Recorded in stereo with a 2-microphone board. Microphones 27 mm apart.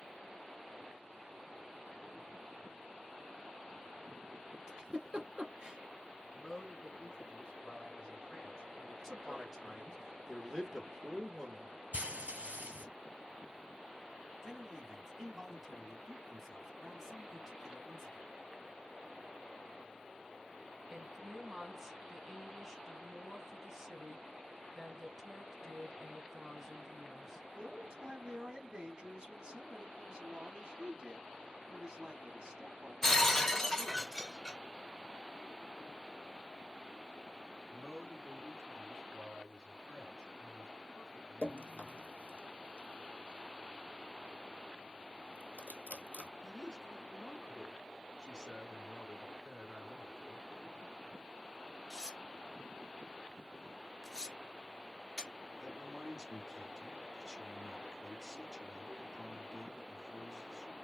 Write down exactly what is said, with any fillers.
Mode of influence while I was in France. Once upon a time, there lived a poor woman. General events involuntarily group themselves around some particular incident. In three months, the English did more for the city than the Turk did in a thousand years. The only time they are in danger is when somebody comes along as you did, who is likely to step on them. Mode of influence while I was in France and was perfectly He is quite remarkable, she said, and nodded her head ironically. That reminds me, Captain, that you are not quite situated upon the beam that unfolds the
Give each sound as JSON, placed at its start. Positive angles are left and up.
{"t": 4.7, "sound": "a giggle", "side_deg": -20, "distance_m": 1.2}
{"t": 6.3, "sound": "a man speaking", "side_deg": 25, "distance_m": 2.0}
{"t": 9.0, "sound": "a man speaking", "side_deg": 5, "distance_m": 1.4}
{"t": 11.9, "sound": "frying", "side_deg": -75, "distance_m": 1.3}
{"t": 14.4, "sound": "a man speaking", "side_deg": -5, "distance_m": 1.7}
{"t": 20.9, "sound": "a woman speaking", "side_deg": -5, "distance_m": 1.1}
{"t": 27.5, "sound": "a man speaking", "side_deg": -25, "distance_m": 1.1}
{"t": 33.0, "sound": "breaking glass", "side_deg": 15, "distance_m": 0.6}
{"t": 37.7, "sound": "a man speaking", "side_deg": 0, "distance_m": 1.9}
{"t": 41.4, "sound": "dripping", "side_deg": 65, "distance_m": 0.6}
{"t": 46.4, "sound": "a man speaking", "side_deg": -15, "distance_m": 2.0}
{"t": 51.9, "sound": "tearing paper", "side_deg": 10, "distance_m": 1.1}
{"t": 55.6, "sound": "a man speaking", "side_deg": -15, "distance_m": 1.6}